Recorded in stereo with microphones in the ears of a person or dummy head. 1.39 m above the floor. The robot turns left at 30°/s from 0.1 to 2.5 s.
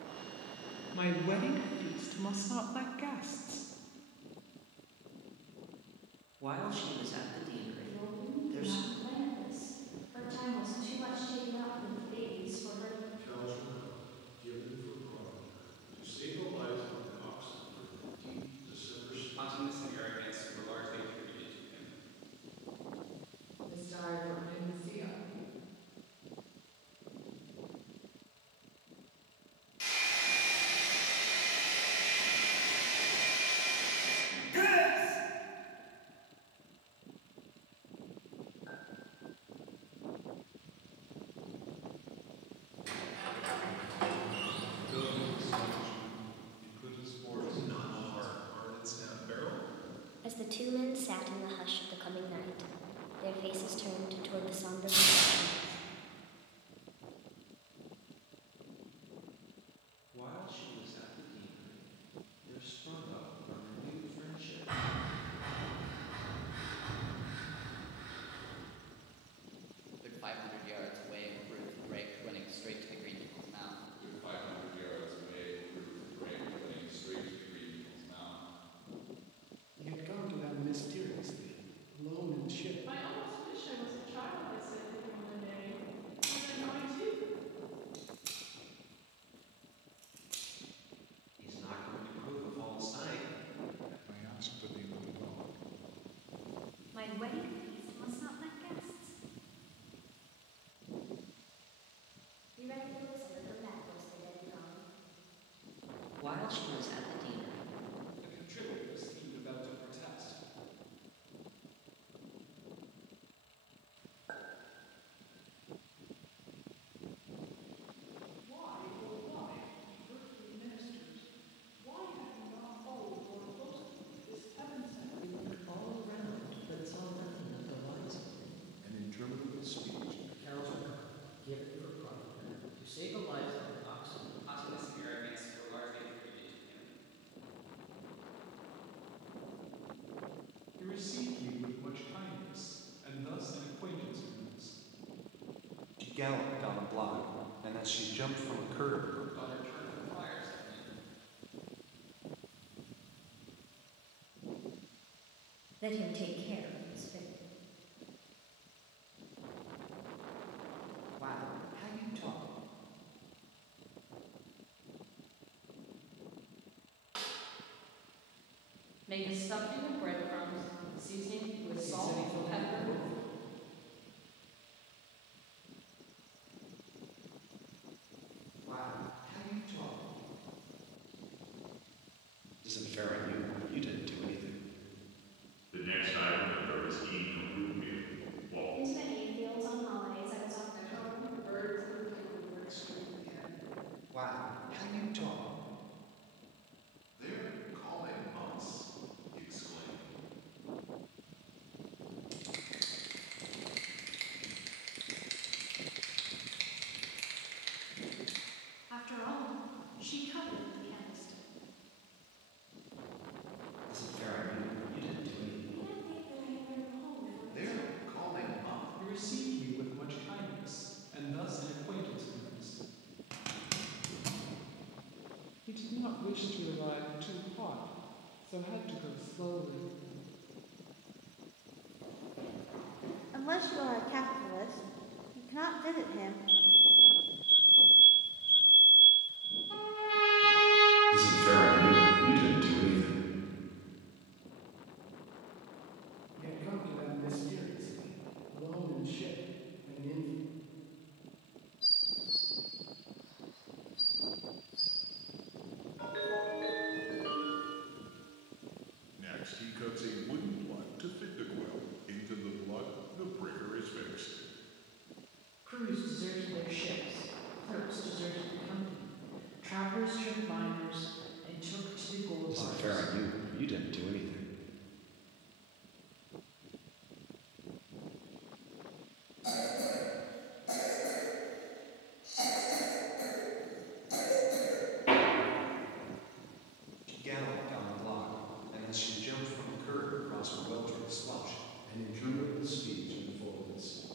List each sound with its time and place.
0.9 s a woman speaking: 50° left, 0.6 m; by 3.7 s 5° left, 0.6 m
6.4 s a man speaking: 45° right (ahead or behind), 1.2 m
7.8 s a woman speaking: 20° left (ahead or behind), 1.3 m
13.1 s a man speaking: 65° left (ahead or behind), 2 m
19.4 s a man speaking: 35° right (ahead or behind), 1.8 m
23.6 s a woman speaking: 35° left (ahead or behind), 2.5 m
29.8 s a hair dryer: 65° left (ahead or behind), 1.5 m
34.3 s a shout: 45° left (ahead or behind), 0.8 m
38.7 s a clink: 50° left (ahead or behind), 1.3 m
42.9 s a sliding door: 50° right (ahead or behind), 0.7 m
44.9 s a man speaking: 15° left (ahead or behind), 1.4 m
47.4 s a man speaking: 70° right (ahead or behind), 1.3 m
50.2 s a woman speaking: 30° right (ahead or behind), 0.8 m
54.9 s tearing paper: 20° left (ahead or behind), 2 m
60.1 s a man speaking: 45° left (ahead or behind), 0.7 m
64.7 s breathing: 15° right (ahead or behind), 2.5 m
70.0 s a man speaking: 15° right (ahead or behind), 1.1 m
74.0 s a man speaking: 35° left (ahead or behind), 1.4 m
79.8 s a man speaking: 45° right (ahead or behind), 1.5 m
82.9 s a woman speaking: 15° right (ahead or behind), 1.7 m
86.2 s scissors: 55° right (ahead or behind), 1.1 m
91.4 s a man speaking: 5° left (ahead or behind), 2.0 m
94.1 s a man speaking: 60° right (ahead or behind), 0.9 m
96.9 s a woman speaking: 10° right (ahead or behind), 1.1 m
102.6 s a woman speaking: 25° right (ahead or behind), 1.6 m
106.2 s a man speaking: 30° right (ahead or behind), 1.3 m
108.2 s a man speaking: 40° left (ahead or behind), 1.6 m
114.3 s a clink: 30° right (ahead or behind), 0.8 m
118.4 s a woman speaking: 25° left (ahead or behind), 1.6 m
125.2 s a woman speaking: 40° left (ahead or behind), 0.8 m
128.8 s a man speaking: 65° right (ahead or behind), 0.8 m
130.3 s a man speaking: 15° left (ahead or behind), 0.9 m
134.5 s a man speaking: 60° left (ahead or behind), 2.5 m
140.8 s a man speaking: 5° left (ahead or behind), 2 m
146.0 s a man speaking: 30° right (ahead or behind), 0.9 m
149.3 s a man speaking: centre (ahead or behind), 2.5 m
155.8 s a woman speaking: 25° right (ahead or behind), 1.1 m
161.2 s a man speaking: 40° right (ahead or behind), 1.2 m
167.2 s a snare drum: 5° right (ahead or behind), 1.4 m
169.1 s a woman speaking: centre (ahead or behind), 1.8 m
171.9 s a man speaking: 45° left (ahead or behind), 0.9 m
178.7 s a man speaking: 75° left (ahead or behind), 3 m
182.6 s a man speaking: 40° right (ahead or behind), 1.4 m
185.7 s a man speaking: 70° left (ahead or behind), 2.5 m
188.7 s a woman speaking: 25° right (ahead or behind), 2.0 m
190.7 s a woman speaking: 60° left (ahead or behind), 2 m
194.1 s a man speaking: 45° right (ahead or behind), 1.2 m
197.2 s a man speaking: 80° left, 2 m
202.3 s a finger snap: 20° right (ahead or behind), 1.1 m
208.9 s a woman speaking: 70° left (ahead or behind), 0.9 m
213.9 s a man speaking: 45° right (ahead or behind), 2.0 m
215.7 s a woman speaking: 30° right (ahead or behind), 1.7 m
217.5 s a man speaking: 50° left (ahead or behind), 1.1 m
219.0 s a man speaking: 5° right (ahead or behind), 2 m
223.3 s a zipper: 65° right (ahead or behind), 0.7 m
225.7 s a woman speaking: 30° left (ahead or behind), 0.6 m
232.0 s footsteps: 10° left (ahead or behind), 1.5 m; by 233.2 s 40° left (ahead or behind), 1.7 m
233.3 s a woman speaking: 10° left (ahead or behind), 0.6 m
236.5 s a fire alarm: 15° left (ahead or behind), 2.5 m
239.7 s a trumpet: 25° left (ahead or behind), 0.8 m
241.1 s a man speaking: 35° right (ahead or behind), 2.5 m
246.3 s a man speaking: 40° left (ahead or behind), 2.5 m
251.8 s dishes clattering: 75° left (ahead or behind), 2 m
256.0 s a ringtone: 50° left (ahead or behind), 1.2 m
259.2 s a man speaking: 40° right (ahead or behind), 0.7 m
265.7 s a woman speaking: 10° right (ahead or behind), 1.1 m
272.5 s a man speaking: 35° right (ahead or behind), 0.6 m
279.4 s a cough: 80° left, 0.9 m
285.1 s hammering: 35° left (ahead or behind), 1.0 m
287.1 s a man speaking: 40° left (ahead or behind), 1.5 m
291.9 s a man speaking: 75° left (ahead or behind), 2.5 m